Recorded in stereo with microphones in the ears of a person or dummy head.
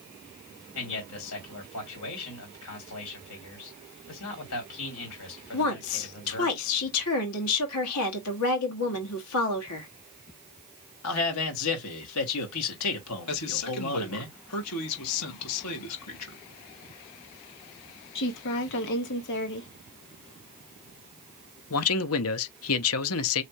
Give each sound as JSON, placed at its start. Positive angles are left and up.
{"t": 0.8, "sound": "a man speaking", "side_deg": 75, "distance_m": 2.5}
{"t": 5.5, "sound": "a woman speaking", "side_deg": 85, "distance_m": 1.7}
{"t": 11.0, "sound": "a man speaking", "side_deg": 85, "distance_m": 1.7}
{"t": 13.3, "sound": "a man speaking", "side_deg": 85, "distance_m": 1.5}
{"t": 18.1, "sound": "a woman speaking", "side_deg": 55, "distance_m": 0.8}
{"t": 21.7, "sound": "a man speaking", "side_deg": 70, "distance_m": 0.6}